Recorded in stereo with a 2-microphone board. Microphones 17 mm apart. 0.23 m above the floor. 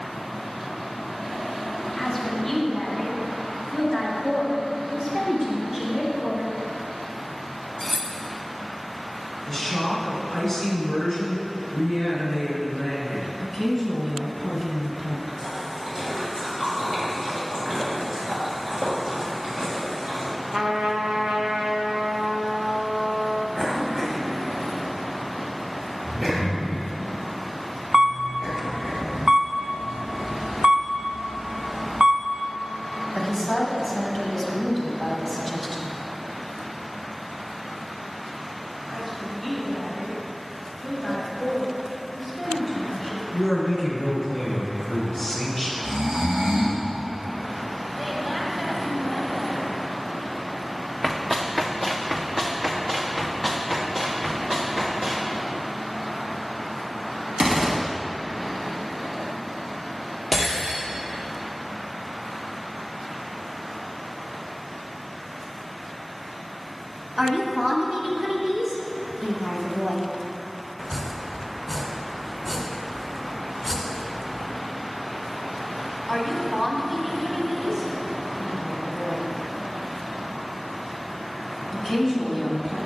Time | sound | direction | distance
2.0 | a woman speaking | 20° left (ahead or behind) | 2 m
7.8 | cutlery clinking | 10° left (ahead or behind) | 0.8 m
9.5 | a woman speaking | 15° left (ahead or behind) | 1.9 m
13.4 | a woman speaking | 25° left (ahead or behind) | 1.8 m
15.3 | a splash | 60° right (ahead or behind) | 2.5 m
20.5 | a trumpet | 55° right (ahead or behind) | 0.6 m
23.6 | a cough | 30° right (ahead or behind) | 1.6 m
27.9 | a camera shutter | 45° right (ahead or behind) | 1.0 m
33.1 | a woman speaking | 15° left (ahead or behind) | 1.1 m
38.9 | a woman speaking | 5° left (ahead or behind) | 1.7 m
43.3 | a man speaking | 10° left (ahead or behind) | 2.0 m
45.8 | snoring | 75° right (ahead or behind) | 2 m
48.0 | a woman speaking | 20° left (ahead or behind) | 1.5 m
51.0 | running footsteps | 20° left (ahead or behind) | 0.9 m
57.4 | a gunshot | 50° right (ahead or behind) | 0.8 m
60.3 | breaking glass | 5° right (ahead or behind) | 2.5 m
67.2 | a woman speaking | 25° right (ahead or behind) | 1.1 m
70.8 | chopping | 5° right (ahead or behind) | 1.3 m
76.1 | a woman speaking | centre (ahead or behind) | 1.3 m
81.7 | a woman speaking | 30° right (ahead or behind) | 1.3 m